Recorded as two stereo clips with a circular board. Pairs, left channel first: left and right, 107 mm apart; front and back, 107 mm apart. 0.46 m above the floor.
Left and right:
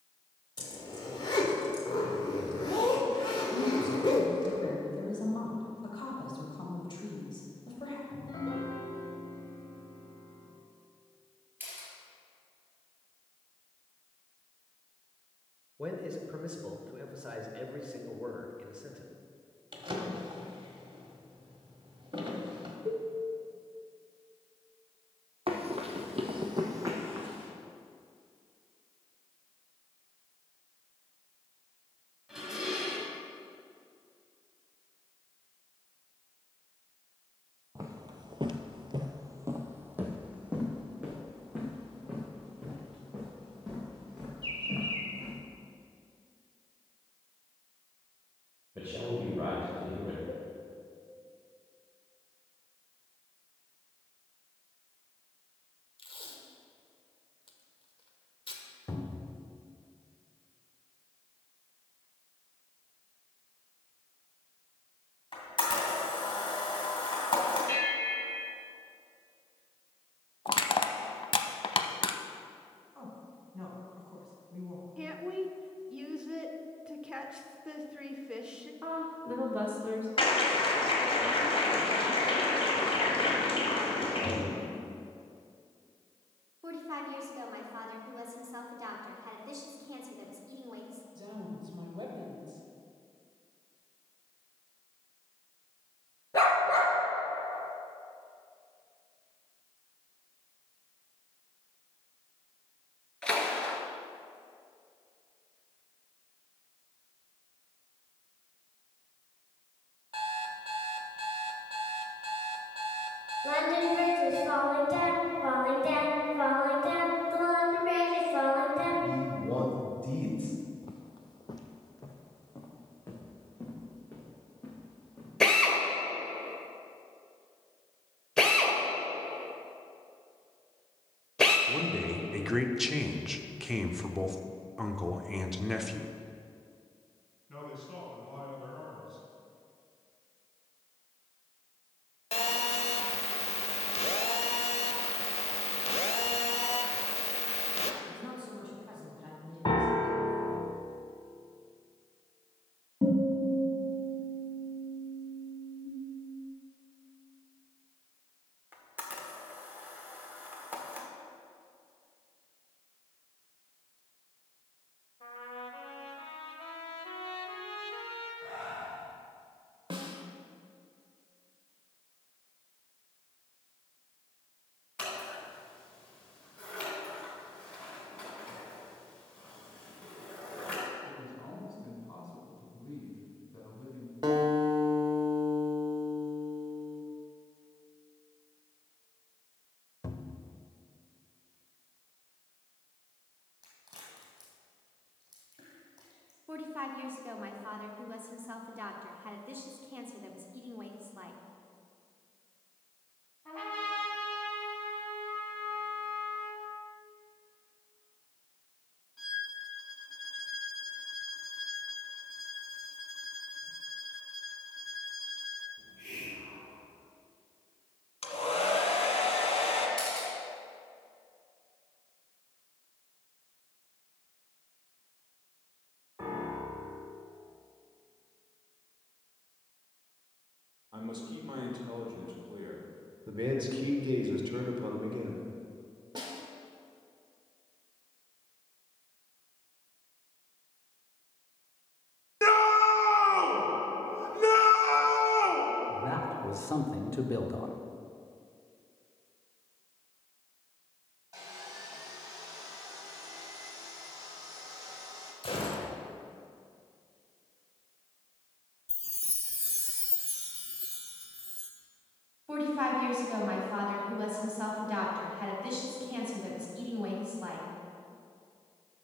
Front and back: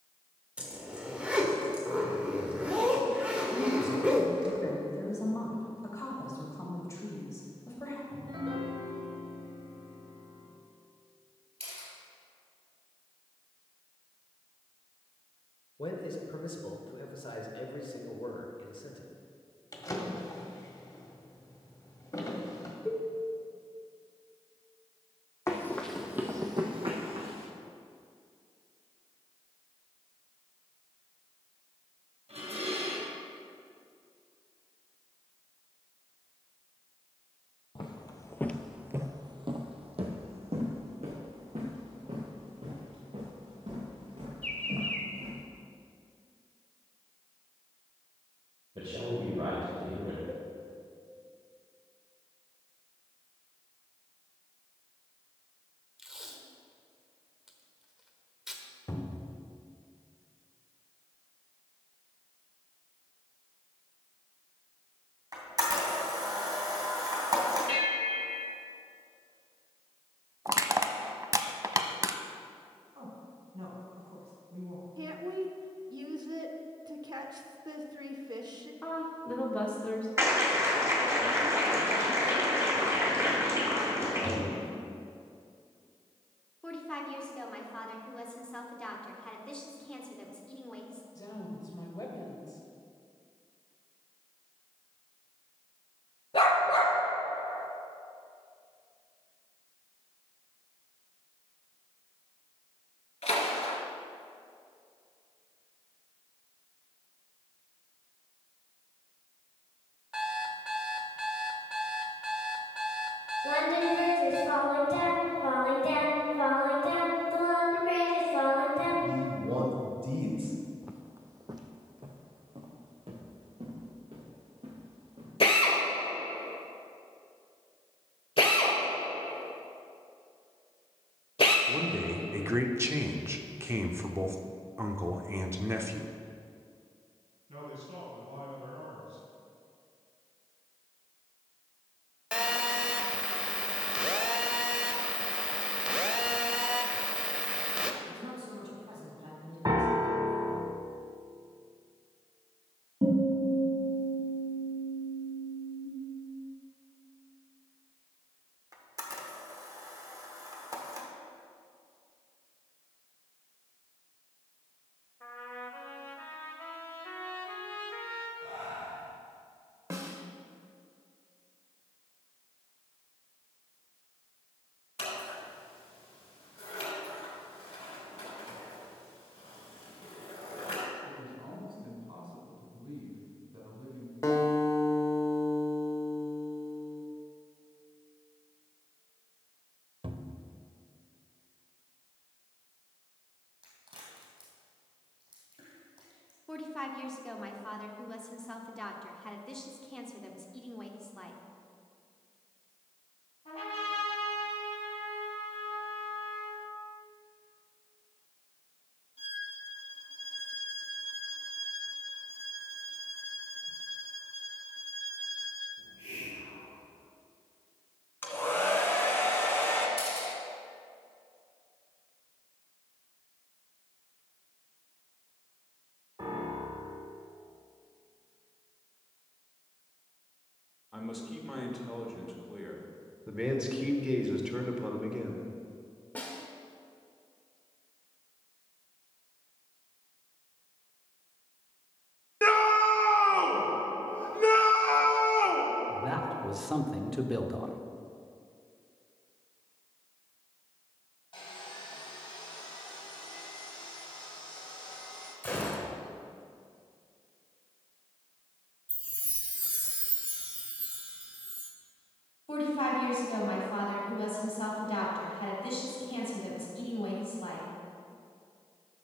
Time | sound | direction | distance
0.6 | a zipper | 105° left | 1.6 m
3.5 | a woman speaking | 55° left | 2.5 m
8.1 | a piano | 140° left | 1.3 m
11.6 | a camera shutter | 160° right | 3 m
15.8 | a man speaking | 15° right | 1.3 m
19.7 | a drawer | 50° right | 1.6 m
22.9 | a cowbell | 80° right | 1.3 m
25.5 | running footsteps | 60° right | 1.5 m
32.3 | dishes clattering | 175° right | 2 m
37.8 | footsteps | 35° right | 1.0 m
44.4 | a bird | 70° right | 1.4 m
48.8 | a man speaking | 160° right | 2 m
50.3 | a cowbell | 65° left | 1.5 m
56.0 | tape being pulled | 95° left | 1.2 m
58.9 | a cupboard door | 40° left | 1.0 m
65.3 | a camera shutter | 130° left | 2.5 m
67.7 | a bell | 155° left | 1.1 m
70.5 | crushing | 125° left | 0.6 m
73.0 | a woman speaking | 175° right | 3 m
75.0 | a woman speaking | 170° right | 0.9 m
78.8 | a woman speaking | 55° right | 1.2 m
80.2 | a clap | 120° left | 2 m
86.6 | a woman speaking | 75° right | 1.3 m
91.2 | a woman speaking | 50° right | 1.9 m
96.3 | a dog barking | 30° left | 3.5 m
103.2 | a splash | 10° left | 1.5 m
110.1 | an alarm clock | 100° right | 1.0 m
113.4 | singing | straight ahead | 3 m
119.0 | a man speaking | 165° left | 2.5 m
120.8 | footsteps | 100° left | 0.7 m
125.4 | a drill | 5° left | 1.9 m
131.7 | a man speaking | 175° right | 0.7 m
137.5 | a man speaking | straight behind | 3.5 m
142.3 | a phone buzzing | 100° left | 0.7 m
148.0 | a woman speaking | 170° right | 4 m
149.7 | a piano | 130° left | 1.4 m
153.0 | a guitar | 160° right | 3.5 m
158.7 | a camera shutter | 155° right | 1.3 m
165.2 | a trumpet | 70° left | 1.2 m
168.4 | breathing | 175° right | 2.5 m
169.9 | a snare drum | 125° right | 0.9 m
175.0 | scissors | 10° left | 4 m
181.1 | a man speaking | 150° left | 3 m
184.2 | a guitar | 55° right | 1.2 m
190.0 | a cupboard door | 145° left | 0.5 m
193.6 | a crack | 145° right | 3 m
196.5 | a woman speaking | 75° right | 0.9 m
203.4 | a trumpet | 15° left | 2.0 m
209.2 | a violin | straight ahead | 1.3 m
215.8 | a hiss | straight ahead | 2.5 m
218.2 | a hair dryer | 70° left | 1.4 m
220.0 | a camera shutter | 5° left | 4 m
226.2 | a piano | 155° right | 2.5 m
230.9 | a man speaking | 90° right | 1.5 m
233.3 | a man speaking | 100° right | 1.1 m
236.2 | a snare drum | 70° right | 1.4 m
242.4 | a scream | 55° left | 1.1 m
245.9 | a man speaking | 100° left | 0.8 m
251.3 | sawing | 35° right | 2.5 m
255.4 | a gunshot | 70° left | 1.3 m
258.9 | a chime | 105° right | 1.0 m
262.5 | a woman speaking | 15° right | 3 m